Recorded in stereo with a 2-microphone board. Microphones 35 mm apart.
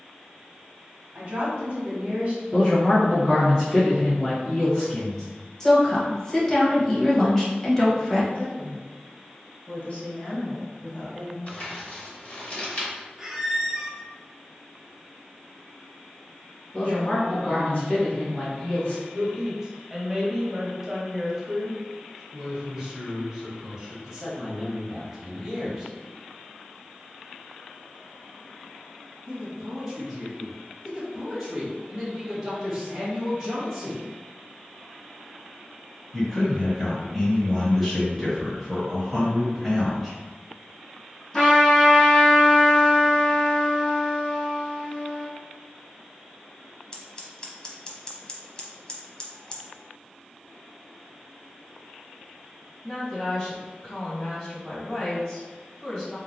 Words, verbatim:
Those remarkable garments fitted him like eel skins. So come, sit down and eat your lunch, and don't fret. Certainly, for the same animal, without any Those remarkable garments fitted him like eels. You'll eat, and maybe by the time we are through, Ouais, monsieur Satoshi. It set my memory back ten years. Think of poetry, dear Pete. Think of poetry. And then think of Doctor Samuel Johnson. You couldn't have gotten anyone to say different for a hundred pounds. Not that I should call him master by rights. For as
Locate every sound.
1.1 s a woman speaking: 30° right (ahead or behind), 1.2 m
2.5 s a man speaking: 10° left (ahead or behind), 1.5 m
5.6 s a woman speaking: 15° left (ahead or behind), 1.0 m
8.3 s a woman speaking: 40° left (ahead or behind), 1.8 m
11.5 s crumpling: 35° left (ahead or behind), 1.5 m
13.2 s a squeak: 20° right (ahead or behind), 0.6 m
16.7 s a man speaking: 25° left (ahead or behind), 1.7 m
19.1 s a woman speaking: 20° right (ahead or behind), 0.9 m
22.3 s a man speaking: 20° right (ahead or behind), 1.6 m
24.0 s a man speaking: 15° right (ahead or behind), 1.5 m
29.3 s a man speaking: 10° right (ahead or behind), 1.1 m
36.1 s a man speaking: centre (ahead or behind), 1.2 m
41.3 s a trumpet: 10° left (ahead or behind), 1.6 m
46.9 s scissors: 20° left (ahead or behind), 0.7 m
52.8 s a woman speaking: 15° left (ahead or behind), 1.9 m